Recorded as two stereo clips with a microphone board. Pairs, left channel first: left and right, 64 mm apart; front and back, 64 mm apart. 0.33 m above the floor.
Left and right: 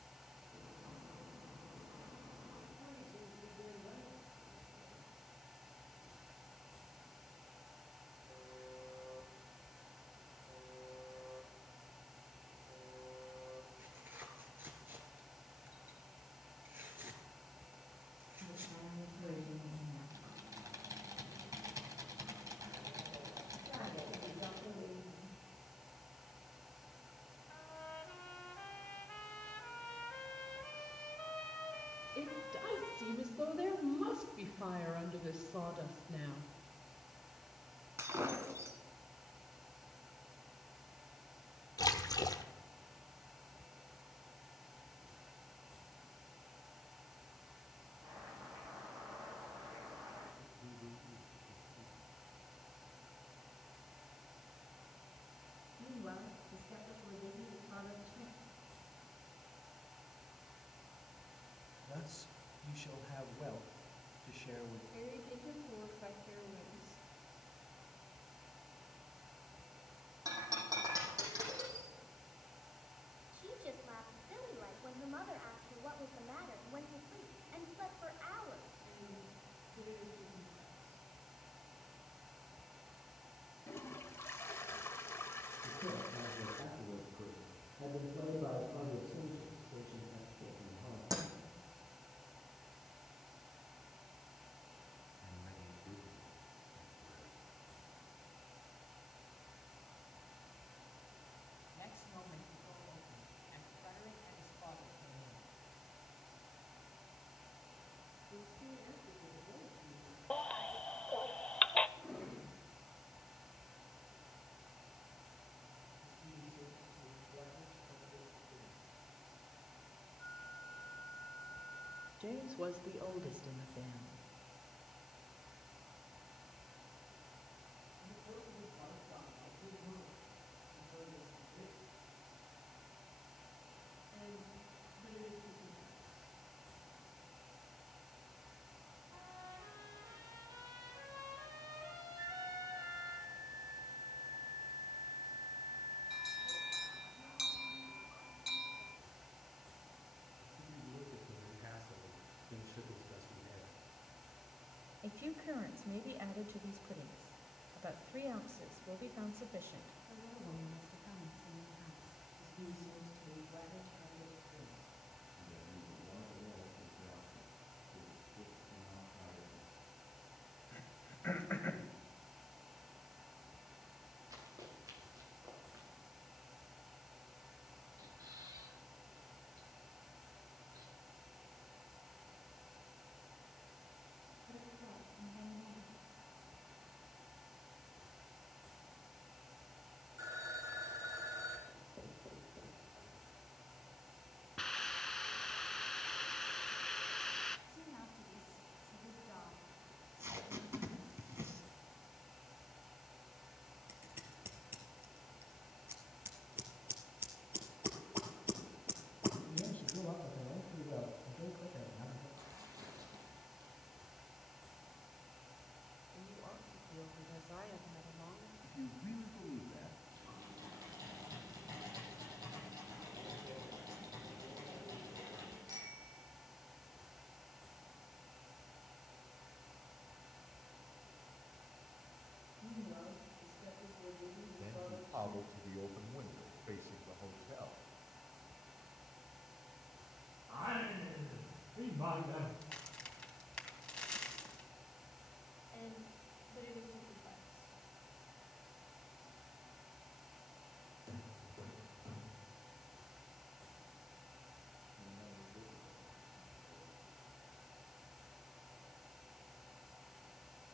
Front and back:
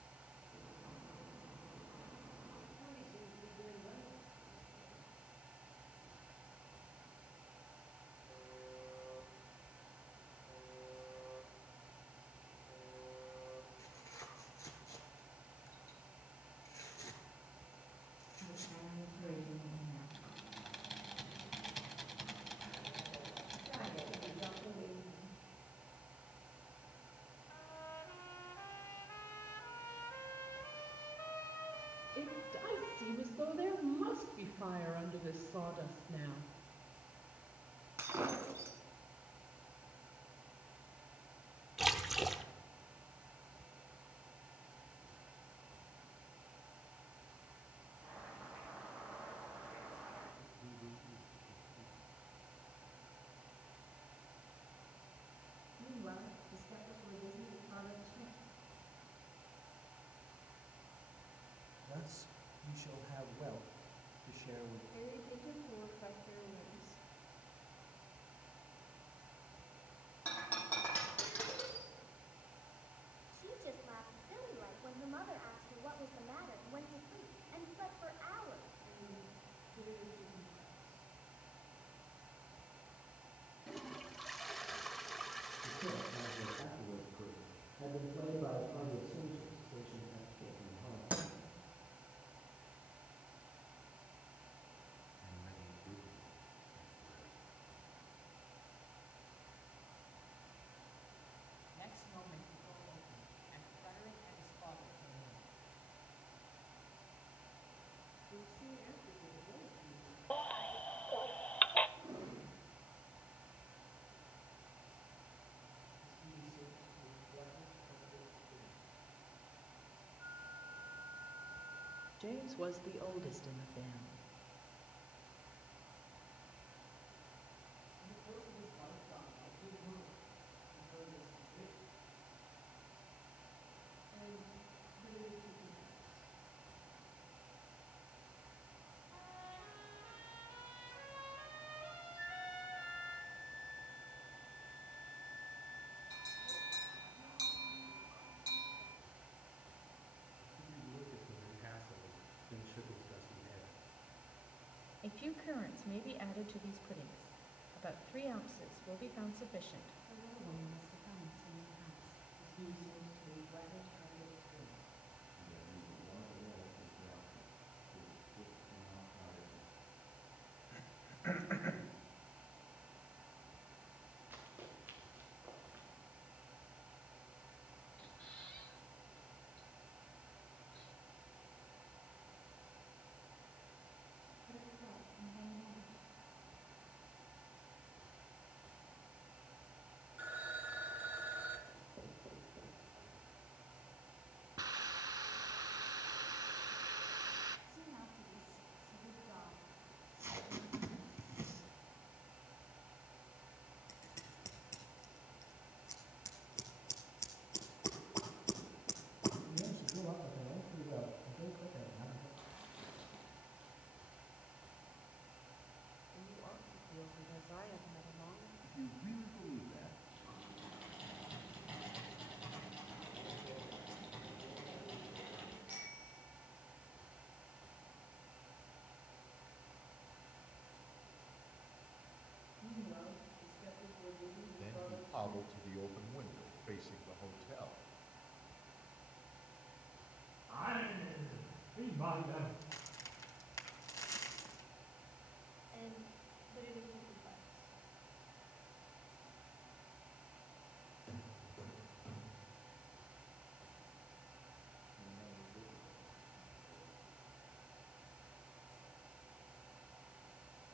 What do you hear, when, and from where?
0.5 s writing: 115° right, 10 m
2.8 s a man speaking: 75° right, 6 m
8.3 s a buzzer: 110° right, 4.5 m
13.8 s tearing paper: 35° right, 2.5 m
18.4 s a woman speaking: 75° right, 7 m
20.1 s typing on a keyboard: 90° right, 2 m
23.7 s a woman speaking: 110° right, 8.5 m
27.5 s a trumpet: 20° left, 1.8 m
32.1 s a woman speaking: 160° right, 1.3 m
38.0 s breaking glass: 135° right, 1.8 m
41.8 s a splash: 90° left, 1.3 m
48.0 s boiling: 105° right, 8.5 m
50.4 s a man speaking: 120° right, 2 m
55.8 s a woman speaking: 155° right, 4 m
61.8 s a man speaking: 175° left, 1.6 m
64.9 s a woman speaking: 10° right, 2 m
70.2 s breaking glass: 65° right, 7 m
73.3 s a woman speaking: 155° right, 1.8 m
78.8 s a woman speaking: 135° right, 4 m
83.7 s a toilet flushing: 85° left, 0.9 m
85.6 s a man speaking: 105° right, 5 m
91.1 s breaking glass: 110° right, 3.5 m
95.2 s a man speaking: 40° left, 2 m
101.7 s a man speaking: 45° left, 2.5 m
108.3 s a woman speaking: 70° right, 5 m
110.3 s a baby crying: 40° left, 0.5 m
112.0 s a drawer: 170° right, 4.5 m
116.0 s a man speaking: 150° right, 7.5 m
120.2 s a flute: 145° left, 0.5 m
122.2 s a woman speaking: 85° right, 1.0 m
128.0 s a man speaking: 95° right, 7.5 m
134.1 s a woman speaking: 170° right, 4.5 m
139.1 s a trumpet: 110° right, 4.5 m
142.2 s a flute: 80° right, 2.5 m
146.1 s a bell: 175° right, 0.9 m
150.4 s a man speaking: 125° right, 4 m
155.0 s a woman speaking: 60° right, 1.2 m
160.1 s a woman speaking: 160° right, 2.5 m
162.4 s a man speaking: 115° right, 4 m
165.4 s a man speaking: straight behind, 6.5 m
170.7 s throat clearing: 35° left, 1.5 m
174.3 s running footsteps: 120° right, 5 m; by 175.9 s 125° right, 5.5 m
178.0 s a squeak: 70° right, 2.5 m
184.5 s a woman speaking: 105° right, 9 m
190.2 s a phone ringing: 120° right, 2.5 m
191.7 s writing: 160° right, 10 m
194.6 s a hiss: 170° left, 0.7 m
197.7 s a woman speaking: 175° left, 2.5 m
199.9 s tape being pulled: 135° right, 1.8 m
203.9 s scissors: 40° right, 2 m
209.5 s a man speaking: 145° left, 2.5 m
212.4 s tearing paper: 105° right, 4.5 m
216.1 s a woman speaking: 5° right, 1.4 m
218.6 s a man speaking: 40° left, 1.8 m
220.1 s typing on a keyboard: 105° right, 10 m
225.7 s a bicycle bell: 115° right, 8 m
232.6 s a woman speaking: 105° right, 5.5 m
234.6 s a man speaking: 85° right, 1.5 m
240.5 s singing: 120° right, 4.5 m
242.6 s a crack: 15° left, 2.5 m
245.7 s a woman speaking: 130° left, 1.7 m
251.1 s knocking: 70° right, 10 m
255.0 s a man speaking: 75° right, 6.5 m